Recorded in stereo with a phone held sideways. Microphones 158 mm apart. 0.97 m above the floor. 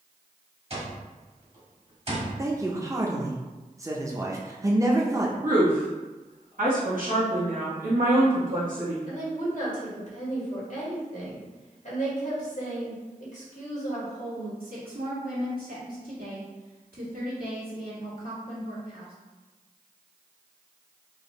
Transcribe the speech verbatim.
Thank you heartily, said his wife. I never thought. Ruth, I spoke sharply now, in my own perplexity. And they would not take a penny for anything. And they kept saying, excuse our hold. Six more women sentenced today to thirty days in Occoquan workhouse.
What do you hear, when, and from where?
0.7 s an alarm clock: 40° right (ahead or behind), 1.6 m
2.4 s a man speaking: 20° right (ahead or behind), 0.5 m
5.4 s a woman speaking: 70° right (ahead or behind), 1.4 m
9.1 s a woman speaking: 55° left (ahead or behind), 2.0 m
14.6 s a woman speaking: 80° right, 1.8 m